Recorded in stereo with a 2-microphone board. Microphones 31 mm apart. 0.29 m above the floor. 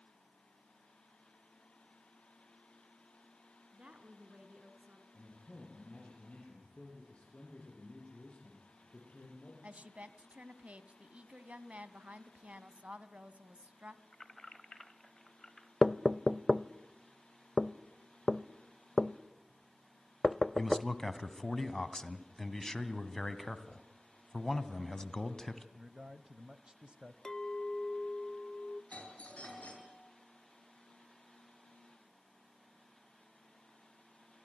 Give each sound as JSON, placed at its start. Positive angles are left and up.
{"t": 3.7, "sound": "a woman speaking", "side_deg": -40, "distance_m": 3.5}
{"t": 5.1, "sound": "a man speaking", "side_deg": 40, "distance_m": 9.0}
{"t": 9.6, "sound": "a woman speaking", "side_deg": -45, "distance_m": 1.7}
{"t": 14.1, "sound": "keys jangling", "side_deg": 25, "distance_m": 1.2}
{"t": 15.8, "sound": "knocking", "side_deg": 20, "distance_m": 0.6}
{"t": 20.6, "sound": "a man speaking", "side_deg": 20, "distance_m": 1.8}
{"t": 25.7, "sound": "a man speaking", "side_deg": -35, "distance_m": 1.3}
{"t": 27.2, "sound": "a clink", "side_deg": 25, "distance_m": 0.6}
{"t": 28.9, "sound": "a doorbell", "side_deg": 50, "distance_m": 7.0}